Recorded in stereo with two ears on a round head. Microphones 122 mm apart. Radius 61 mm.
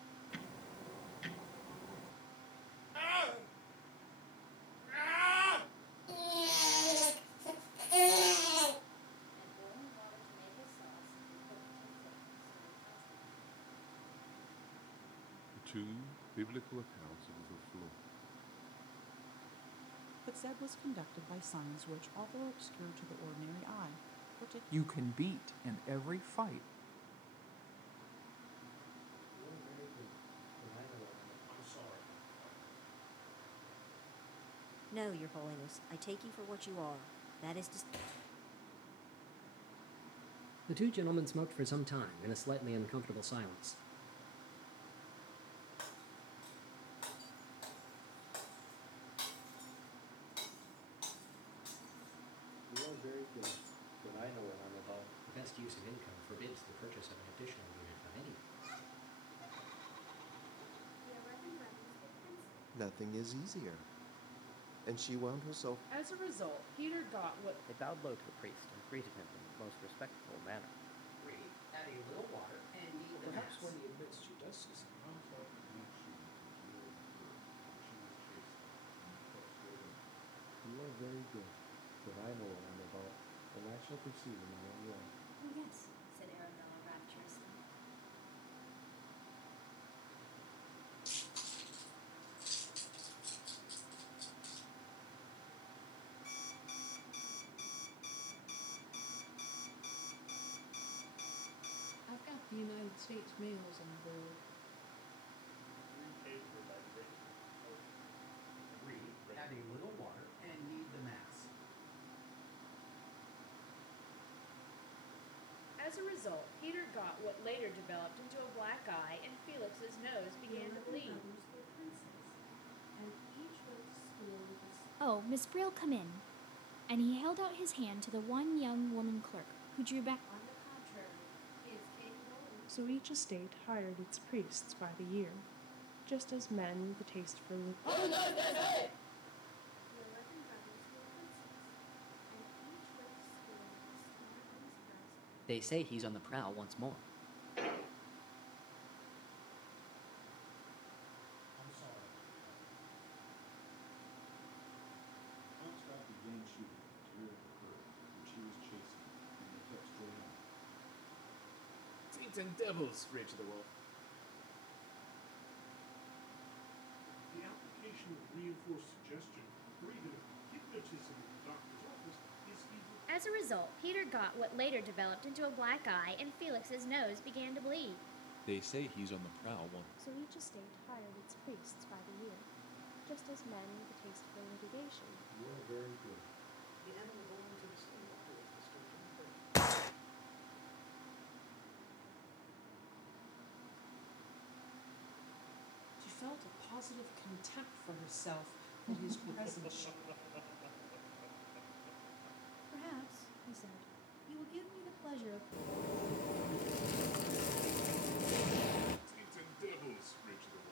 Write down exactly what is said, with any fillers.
Two biblical accounts of the flood. But Zeb was conducted by signs which, although obscure to the ordinary eye, predict you can beat in every fight. I'm sorry. No, Your Holiness. I take you for what you are. That is to... The two gentlemen smoked for some time in a slightly uncomfortable silence. Very good, but I know what I'm about. The best use of income forbids the purchase of an additional unit of any. Nothing is easier. And she wound herself. As a result, Peter got what... They bowed low to the priest and greeted him in the most respectful manner. Read, add a little water, and eat the Perhaps mass. When he admits she does see some conflict, you are very good. But I know what I'm about, and I shall proceed in my own way. Oh, yes, said Arabella rapturously. I've got the United States mails on board. Read, add a little water, and knead the mass. As a result, Peter got what later developed into a black eye, and Felix's nose began to bleed. Oh, Miss Brill, come in. And he held out his hand to the one young woman clerk, who drew back. On the contrary, he is capable. So each estate hired its priests by the year, just as men with a taste for liquor. They say he's on the prowl once more. I'm sorry. Foxtrot began shooting at the rear of the bird, which he was chasing, and they kept straight on. Saints and devils, raged the wolf. The application of reinforced suggestion, or even hypnotism in the doctor's office, is evil. As a result, Peter got what later developed into a black eye, and Felix's nose began to bleed. They say he's on the prowl once. So each estate hired its priests by the year, just as men with a taste for litigation. You are very good. The animal belonged to the same order as the sturgeon bird. She felt a positive contempt for herself at his presence. Perhaps, he said, you will give me the pleasure of... Saints and devils, raged the wolf.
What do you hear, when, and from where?
0.3 s ticking: 5° right (ahead or behind), 1.3 m
3.0 s a scream: 10° right (ahead or behind), 6.5 m
6.1 s a baby crying: 30° left (ahead or behind), 3.5 m
9.3 s a woman speaking: 50° left (ahead or behind), 4 m
15.6 s a man speaking: 10° right (ahead or behind), 0.5 m
20.3 s a woman speaking: 45° right (ahead or behind), 0.7 m
24.7 s a woman speaking: 20° right (ahead or behind), 0.6 m
29.3 s a man speaking: 35° left (ahead or behind), 7 m
31.5 s a man speaking: 5° left (ahead or behind), 8 m
34.9 s a woman speaking: centre (ahead or behind), 0.7 m
37.9 s a gunshot: 45° left (ahead or behind), 3.5 m
40.7 s a man speaking: 85° right, 0.6 m
45.8 s breaking glass: 40° left (ahead or behind), 6 m
52.7 s a man speaking: 40° right (ahead or behind), 3.5 m
55.3 s a man speaking: 55° right (ahead or behind), 4.5 m
58.5 s laughter: 30° right (ahead or behind), 5.5 m
61.0 s a woman speaking: centre (ahead or behind), 7.5 m
62.7 s a man speaking: 30° right (ahead or behind), 0.7 m
65.9 s a woman speaking: 40° right (ahead or behind), 1.6 m
67.7 s a man speaking: 10° left (ahead or behind), 0.6 m
71.2 s a man speaking: 25° left (ahead or behind), 8 m
73.1 s a man speaking: 60° left (ahead or behind), 3 m
75.0 s a man speaking: 15° left (ahead or behind), 4 m
80.6 s a man speaking: 25° right (ahead or behind), 1.2 m
85.4 s a woman speaking: 60° right (ahead or behind), 4 m
91.0 s chewing: 40° left (ahead or behind), 8.5 m
96.2 s an alarm clock: 60° left (ahead or behind), 2 m
102.1 s a woman speaking: 75° left (ahead or behind), 2 m
105.9 s a man speaking: 40° right (ahead or behind), 4.5 m
108.8 s a man speaking: 20° left (ahead or behind), 8.5 m
115.8 s a woman speaking: 70° left (ahead or behind), 2 m
120.4 s a woman speaking: 60° left (ahead or behind), 8.5 m
125.0 s a woman speaking: 45° right (ahead or behind), 0.5 m
130.3 s a woman speaking: 30° left (ahead or behind), 8 m
132.7 s a woman speaking: 60° right (ahead or behind), 0.9 m
137.8 s a shout: 35° left (ahead or behind), 0.9 m
139.9 s a woman speaking: 80° left, 3.5 m
145.5 s a man speaking: 5° left (ahead or behind), 0.8 m
147.6 s an explosion: 5° left (ahead or behind), 7.5 m
151.6 s a man speaking: 50° right (ahead or behind), 5 m
155.6 s a man speaking: 65° right (ahead or behind), 3.5 m
162.1 s a man speaking: 30° left (ahead or behind), 1.1 m
167.3 s a man speaking: 45° left (ahead or behind), 10 m
173.1 s a woman speaking: 80° right, 0.9 m
178.5 s a man speaking: 50° left (ahead or behind), 0.7 m
180.0 s a woman speaking: 30° left (ahead or behind), 0.9 m
185.3 s a man speaking: 15° right (ahead or behind), 5.5 m
186.8 s a man speaking: 50° right (ahead or behind), 4.5 m
189.6 s a gunshot: 25° left (ahead or behind), 0.5 m
196.0 s a woman speaking: 30° left (ahead or behind), 3 m
198.9 s laughter: 45° right (ahead or behind), 1.1 m
202.7 s a woman speaking: centre (ahead or behind), 1.7 m
205.5 s a zipper: 70° left (ahead or behind), 1.0 m
209.1 s a man speaking: 65° left (ahead or behind), 3 m